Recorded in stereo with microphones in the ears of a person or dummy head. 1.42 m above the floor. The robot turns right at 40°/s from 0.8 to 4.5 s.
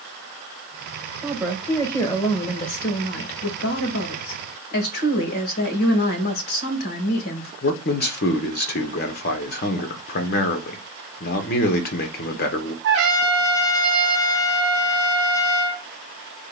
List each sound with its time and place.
1.2 s a woman speaking: 15° right, 1.1 m; by 7.5 s 120° left, 1.1 m
7.6 s a man speaking: 60° left (ahead or behind), 0.7 m
12.8 s a trumpet: 60° right (ahead or behind), 1.2 m